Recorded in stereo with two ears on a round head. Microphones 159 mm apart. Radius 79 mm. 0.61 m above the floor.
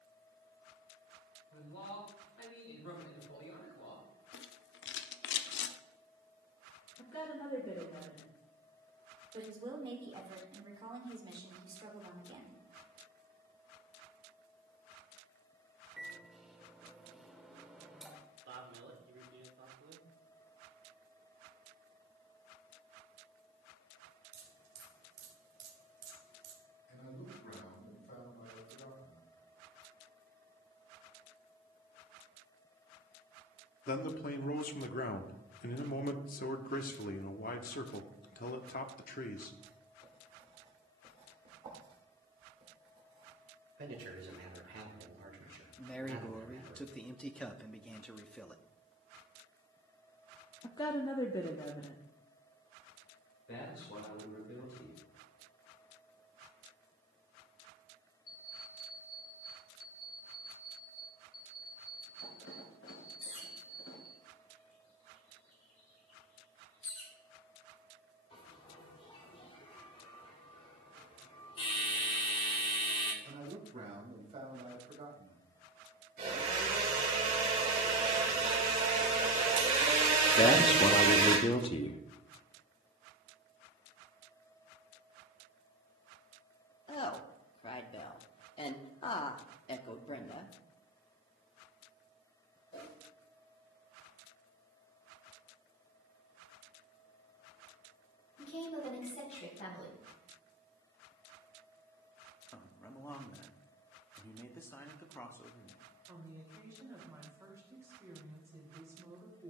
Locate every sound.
1.5 s a man speaking: 75° left (ahead or behind), 3 m
4.3 s a rattle: 65° left (ahead or behind), 0.5 m
7.0 s a woman speaking: 30° left (ahead or behind), 1.7 m
9.3 s a woman speaking: 25° right (ahead or behind), 2 m
16.0 s a microwave: 5° right (ahead or behind), 1.3 m
18.4 s a man speaking: 60° right (ahead or behind), 2.5 m
24.3 s dripping: 50° right (ahead or behind), 2 m
26.9 s a man speaking: 65° left (ahead or behind), 5 m
33.9 s a man speaking: 50° left (ahead or behind), 0.9 m
39.6 s writing: 30° right (ahead or behind), 1.7 m
43.8 s a man speaking: 60° right (ahead or behind), 3 m
45.8 s a man speaking: 5° left (ahead or behind), 0.6 m
50.6 s a woman speaking: 20° left (ahead or behind), 0.7 m
53.5 s a man speaking: 60° left (ahead or behind), 2.5 m
58.3 s an alarm clock: 80° left, 2.5 m
63.2 s a bird: 40° left (ahead or behind), 2.5 m
68.3 s a bell: 30° left (ahead or behind), 1.3 m
73.2 s a man speaking: 35° right (ahead or behind), 3 m
76.2 s a blender: 45° right (ahead or behind), 4.5 m
80.4 s a man speaking: 30° left (ahead or behind), 0.6 m
86.9 s a woman speaking: 30° left (ahead or behind), 0.8 m
92.7 s a whoosh: 60° left (ahead or behind), 2 m
98.4 s a woman speaking: 35° left (ahead or behind), 3.5 m
102.5 s a man speaking: 15° left (ahead or behind), 0.9 m
106.1 s a woman speaking: 15° right (ahead or behind), 3 m